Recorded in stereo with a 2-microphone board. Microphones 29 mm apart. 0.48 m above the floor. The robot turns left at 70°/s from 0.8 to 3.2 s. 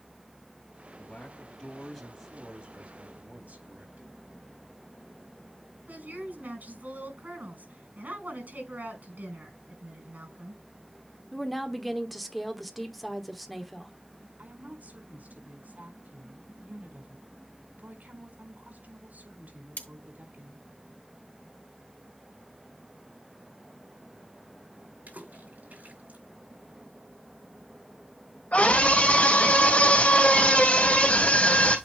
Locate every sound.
1.0 s a man speaking: 75° left, 4 m; by 4.1 s 80° right, 4 m
5.9 s a woman speaking: 75° right (ahead or behind), 5.5 m
11.3 s a woman speaking: centre (ahead or behind), 1.3 m
14.4 s a woman speaking: 75° right (ahead or behind), 4.5 m
19.8 s cutlery clinking: 70° left (ahead or behind), 1.1 m
25.1 s a splash: 75° right (ahead or behind), 5.5 m
28.5 s a scream: 50° left (ahead or behind), 2.5 m